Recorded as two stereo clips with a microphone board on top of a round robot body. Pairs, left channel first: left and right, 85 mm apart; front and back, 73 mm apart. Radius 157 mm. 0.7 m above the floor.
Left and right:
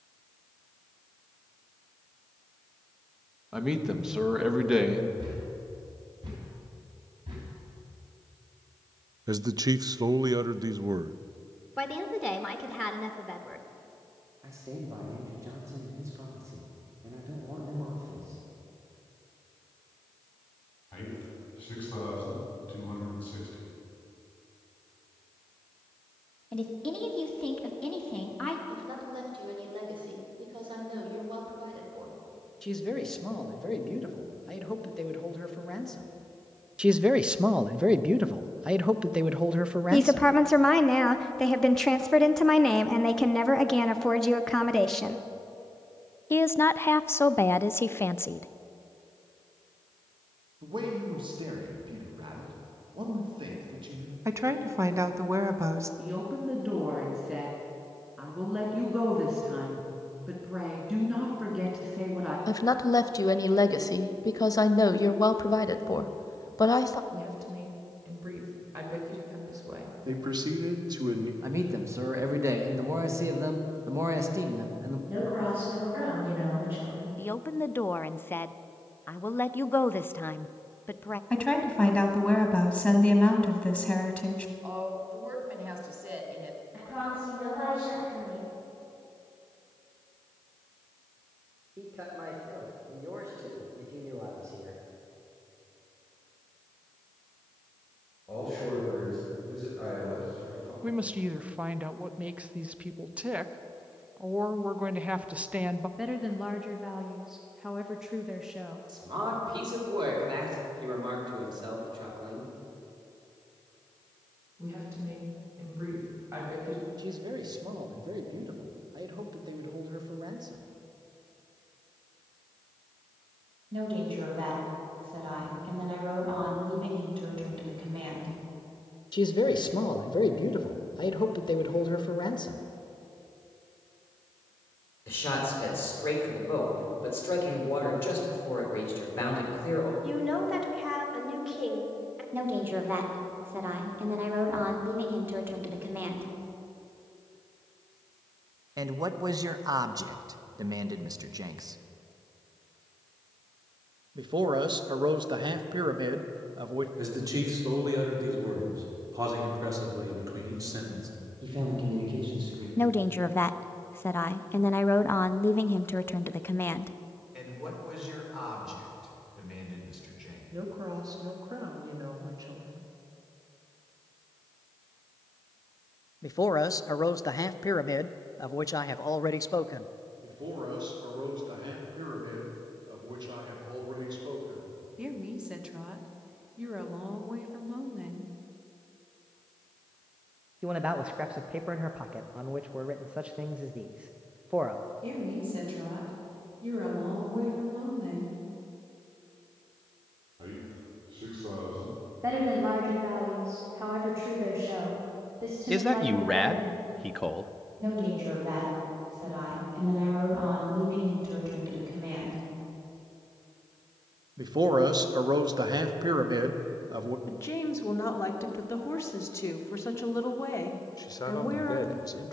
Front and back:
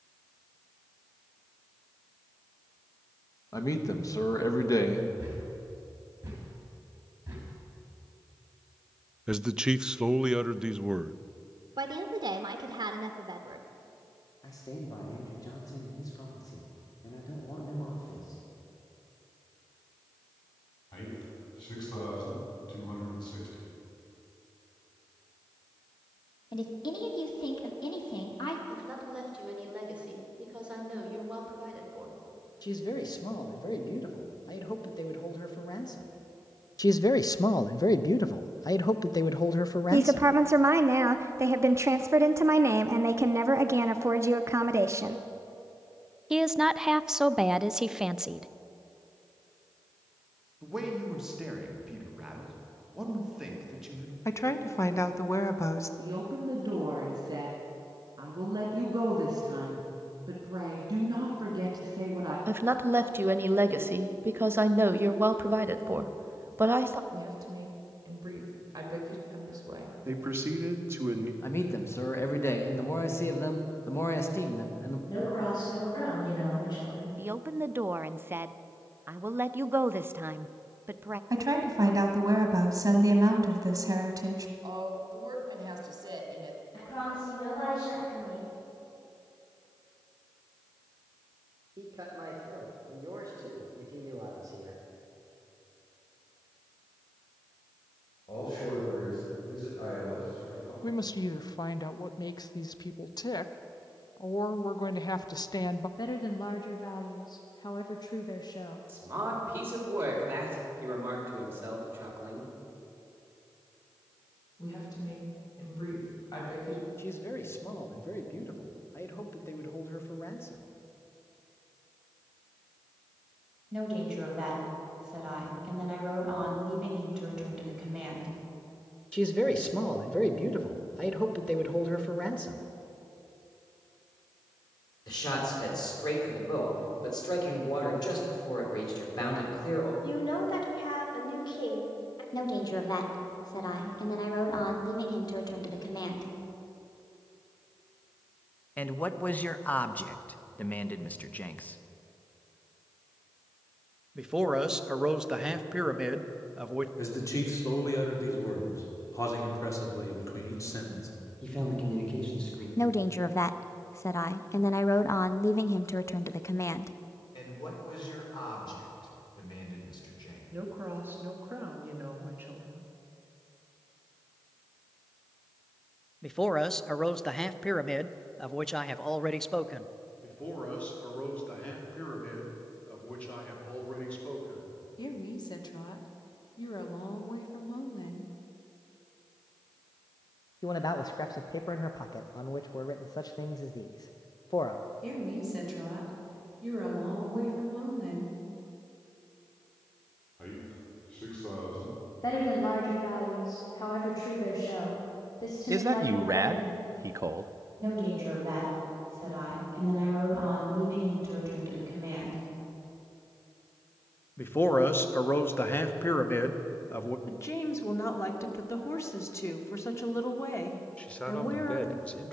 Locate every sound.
3.5 s a man speaking: 10° right, 1.3 m
5.2 s a thud: 120° right, 3.5 m
9.3 s a man speaking: 105° right, 0.5 m
11.8 s a woman speaking: 175° right, 0.9 m
14.4 s a man speaking: 35° right, 1.8 m
20.9 s a man speaking: 20° left, 5 m
26.5 s a woman speaking: 10° left, 1.6 m
28.7 s a woman speaking: 105° right, 3 m
32.6 s a man speaking: 5° left, 1.4 m
36.8 s a man speaking: 15° right, 0.6 m
39.9 s a woman speaking: 170° left, 0.7 m
46.3 s a woman speaking: 105° left, 0.5 m
50.6 s a man speaking: 100° right, 1.8 m
54.2 s a woman speaking: 40° right, 1.0 m
56.0 s a woman speaking: 165° right, 2 m
62.5 s a woman speaking: 125° left, 0.9 m
67.1 s a woman speaking: 140° right, 3 m
70.0 s a man speaking: 125° right, 1.5 m
71.4 s a man speaking: 45° right, 1.5 m
75.1 s a woman speaking: 25° right, 6 m
77.2 s a woman speaking: 140° left, 0.6 m
81.3 s a woman speaking: 175° left, 1.4 m
84.6 s a woman speaking: 150° right, 2.5 m
86.7 s a woman speaking: 20° right, 6 m
91.8 s a man speaking: 140° right, 1.9 m
98.3 s a man speaking: straight ahead, 4 m
100.8 s a woman speaking: 15° right, 0.7 m
106.0 s a woman speaking: 5° right, 1.0 m
108.9 s a man speaking: 120° right, 3 m
114.6 s a woman speaking: 30° right, 5.5 m
117.0 s a man speaking: 55° right, 1.5 m
123.7 s a woman speaking: 100° right, 4.5 m
129.1 s a man speaking: 75° left, 1.0 m
135.1 s a man speaking: 25° left, 3.5 m
140.0 s a woman speaking: 5° right, 2.5 m
142.3 s a woman speaking: 25° right, 2 m
148.8 s a man speaking: 65° right, 0.8 m
154.2 s a man speaking: 100° right, 0.9 m
157.0 s a man speaking: 45° right, 2.5 m
161.4 s a man speaking: 75° right, 3 m
162.8 s a woman speaking: 35° left, 0.6 m
167.3 s a man speaking: 5° right, 3.5 m
170.5 s a woman speaking: 125° right, 1.6 m
176.2 s a man speaking: 80° left, 0.6 m
180.2 s a man speaking: 70° right, 2.5 m
185.0 s a woman speaking: 10° right, 1.4 m
190.6 s a man speaking: 15° right, 0.7 m
195.0 s a woman speaking: 95° right, 5 m
200.4 s a man speaking: 75° right, 2.5 m
202.2 s a woman speaking: 35° right, 1.9 m
205.7 s a man speaking: 175° left, 0.6 m
207.8 s a woman speaking: 130° right, 5 m
214.4 s a man speaking: 60° right, 1.1 m
217.3 s a woman speaking: 40° left, 1.5 m
221.0 s a man speaking: 70° left, 1.1 m